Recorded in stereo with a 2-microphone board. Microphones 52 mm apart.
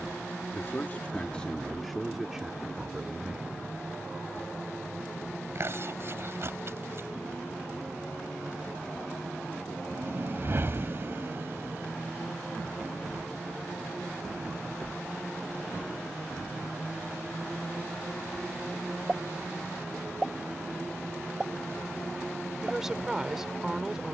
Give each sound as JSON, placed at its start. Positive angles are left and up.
{"t": 0.5, "sound": "a man speaking", "side_deg": 50}
{"t": 5.5, "sound": "chewing", "side_deg": -50}
{"t": 9.9, "sound": "a whoosh", "side_deg": -45}
{"t": 19.1, "sound": "a pop", "side_deg": -15}
{"t": 22.6, "sound": "a woman speaking", "side_deg": -5}